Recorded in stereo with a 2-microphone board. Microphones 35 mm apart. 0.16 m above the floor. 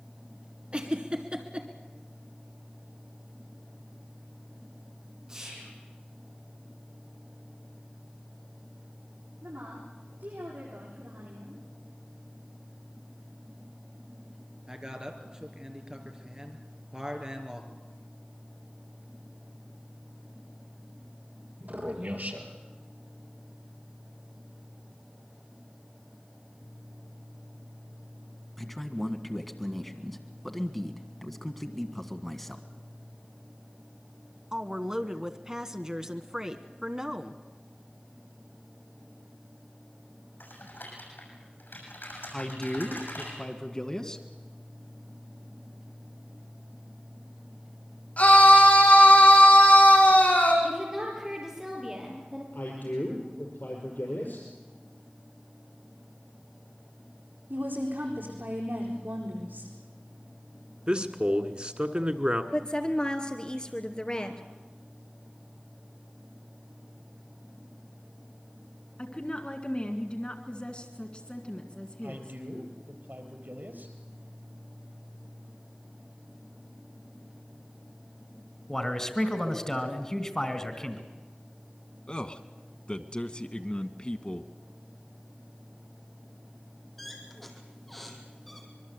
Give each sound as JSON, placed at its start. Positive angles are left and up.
{"t": 0.7, "sound": "a giggle", "side_deg": -35, "distance_m": 2.0}
{"t": 5.3, "sound": "whispering", "side_deg": -20, "distance_m": 8.0}
{"t": 9.4, "sound": "a woman speaking", "side_deg": -80, "distance_m": 9.0}
{"t": 14.7, "sound": "a man speaking", "side_deg": -25, "distance_m": 3.5}
{"t": 21.6, "sound": "a man speaking", "side_deg": -60, "distance_m": 4.0}
{"t": 28.6, "sound": "a man speaking", "side_deg": 5, "distance_m": 1.6}
{"t": 34.5, "sound": "a woman speaking", "side_deg": -20, "distance_m": 1.2}
{"t": 40.4, "sound": "typing on a keyboard", "side_deg": 80, "distance_m": 7.0}
{"t": 42.3, "sound": "a man speaking", "side_deg": 20, "distance_m": 1.9}
{"t": 48.2, "sound": "a scream", "side_deg": 45, "distance_m": 7.0}
{"t": 50.6, "sound": "a woman speaking", "side_deg": -20, "distance_m": 4.5}
{"t": 52.5, "sound": "a man speaking", "side_deg": 75, "distance_m": 4.5}
{"t": 57.5, "sound": "a woman speaking", "side_deg": -80, "distance_m": 7.5}
{"t": 60.9, "sound": "a man speaking", "side_deg": -35, "distance_m": 1.5}
{"t": 62.5, "sound": "a woman speaking", "side_deg": 25, "distance_m": 2.5}
{"t": 69.0, "sound": "a woman speaking", "side_deg": 35, "distance_m": 1.7}
{"t": 72.0, "sound": "a man speaking", "side_deg": -70, "distance_m": 4.5}
{"t": 78.7, "sound": "a man speaking", "side_deg": 15, "distance_m": 1.9}
{"t": 82.1, "sound": "a man speaking", "side_deg": 30, "distance_m": 1.1}
{"t": 87.0, "sound": "a squeak", "side_deg": 5, "distance_m": 3.0}